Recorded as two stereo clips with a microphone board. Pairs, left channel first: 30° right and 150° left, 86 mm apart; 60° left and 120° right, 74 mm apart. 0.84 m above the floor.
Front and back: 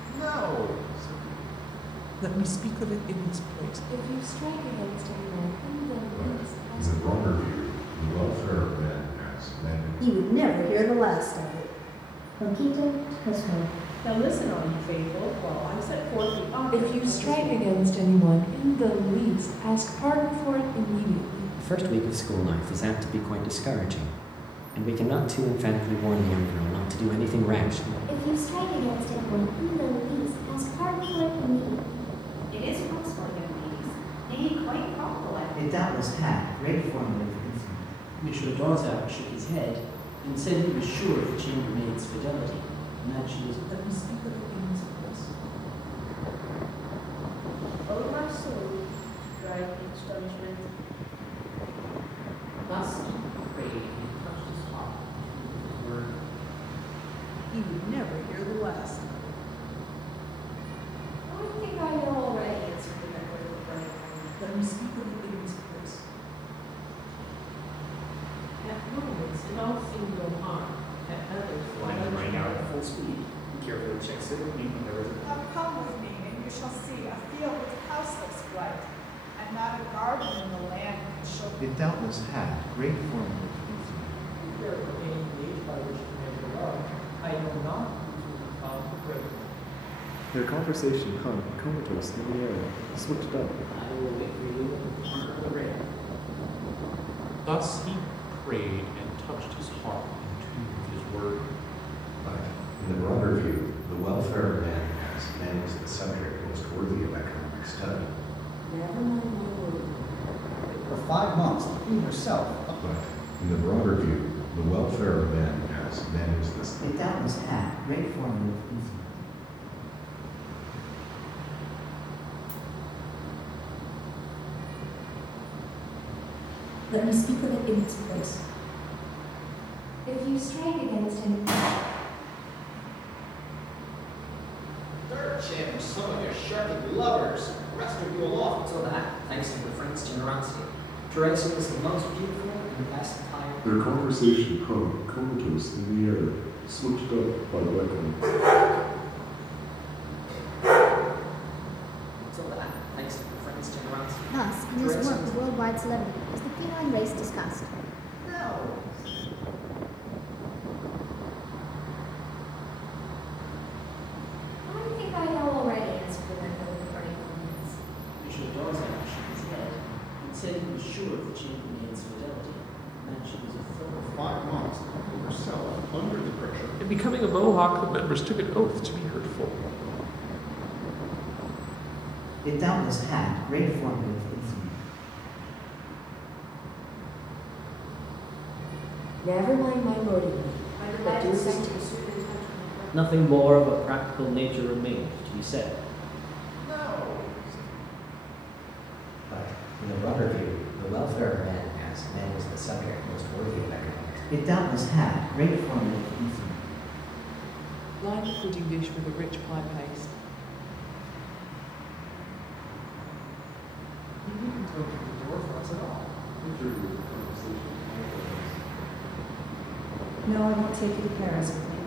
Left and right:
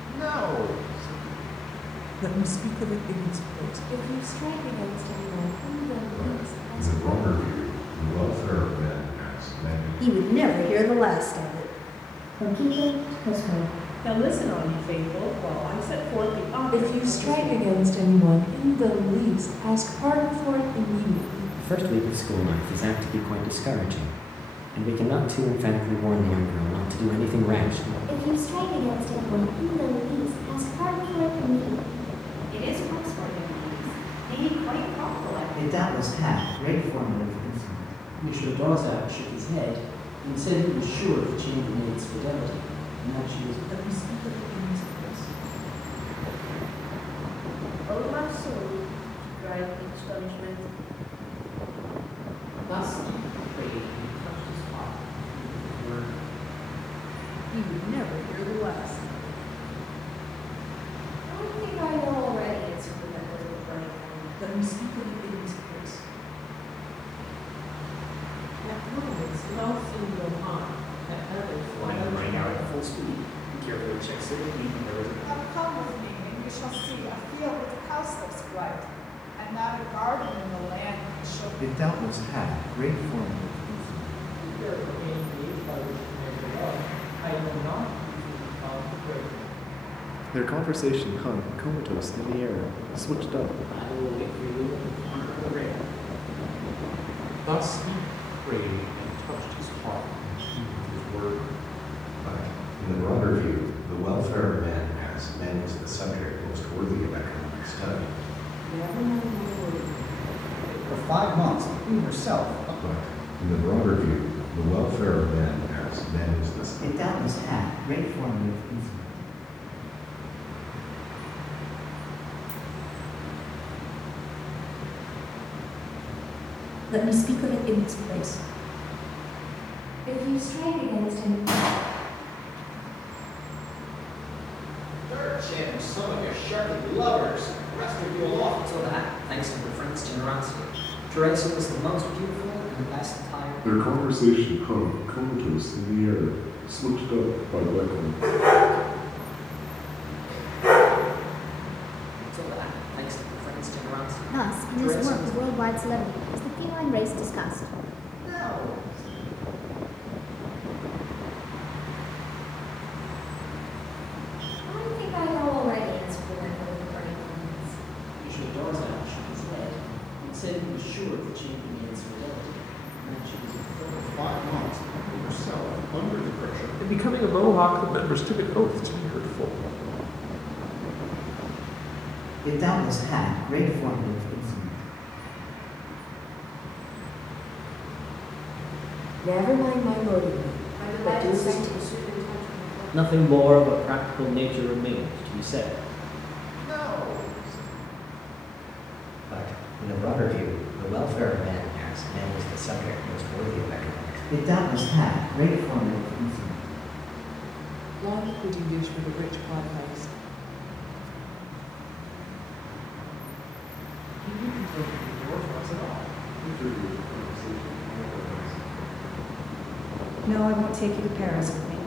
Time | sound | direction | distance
0.1 | a man speaking | 170° left | 0.8 m
2.2 | a woman speaking | 55° left | 0.6 m
3.9 | a woman speaking | 120° left | 1.0 m
6.2 | a man speaking | 115° left | 2 m
10.0 | a woman speaking | 145° left | 1.0 m
12.4 | a woman speaking | 105° left | 1.0 m
14.0 | a woman speaking | 10° left | 1.3 m
16.7 | a woman speaking | 90° right | 0.8 m
21.6 | a man speaking | 135° right | 0.7 m
28.1 | a woman speaking | 75° right | 1.0 m
32.5 | a woman speaking | 130° left | 2.5 m
35.5 | a man speaking | 100° left | 3 m
38.2 | a woman speaking | 135° right | 1.3 m
43.7 | a woman speaking | 160° left | 2.5 m
47.9 | a woman speaking | straight behind | 1.2 m
52.7 | a man speaking | 85° left | 1.5 m
57.5 | a woman speaking | 40° left | 0.7 m
61.3 | a woman speaking | 80° left | 2.5 m
64.4 | a woman speaking | 140° left | 1.2 m
68.6 | a woman speaking | 140° right | 1.6 m
71.7 | a man speaking | 90° left | 1.6 m
75.2 | a woman speaking | 90° left | 1.3 m
81.6 | a man speaking | 80° left | 0.9 m
84.4 | a woman speaking | 150° right | 1.6 m
90.3 | a man speaking | 35° right | 0.6 m
93.7 | a man speaking | 15° left | 1.8 m
97.5 | a man speaking | 130° right | 0.9 m
102.2 | a man speaking | 120° left | 3 m
108.7 | a woman speaking | 170° left | 1.6 m
110.9 | a man speaking | 70° right | 0.8 m
112.8 | a man speaking | 45° left | 0.8 m
116.8 | a man speaking | 10° left | 1.9 m
122.5 | a ringtone | 115° left | 2.5 m
126.9 | a woman speaking | 25° right | 1.2 m
130.1 | a woman speaking | 170° left | 2.5 m
131.5 | a gunshot | 90° left | 1.7 m
135.1 | a man speaking | 75° left | 3 m
138.7 | a man speaking | 155° left | 2 m
143.6 | a man speaking | 170° left | 1.8 m
148.2 | a dog barking | 125° left | 1.7 m
152.3 | a man speaking | 165° right | 1.1 m
154.3 | a woman speaking | 15° left | 0.5 m
158.2 | a man speaking | 145° right | 1.1 m
164.7 | a woman speaking | 85° left | 2.5 m
168.2 | a woman speaking | 90° left | 2.5 m
174.0 | a man speaking | 35° left | 1.2 m
176.8 | a woman speaking | 65° left | 0.6 m
182.4 | a man speaking | 95° left | 1.6 m
189.2 | a woman speaking | 25° left | 1.2 m
190.8 | a woman speaking | 115° left | 2.5 m
192.9 | a man speaking | 160° right | 0.6 m
196.6 | a man speaking | 150° left | 1.3 m
199.3 | a man speaking | 15° right | 1.4 m
204.3 | a man speaking | 140° right | 1.6 m
208.0 | a woman speaking | 110° right | 0.6 m
214.2 | a man speaking | 15° left | 1.1 m
216.4 | a man speaking | 100° left | 1.3 m
220.3 | a woman speaking | 160° left | 0.7 m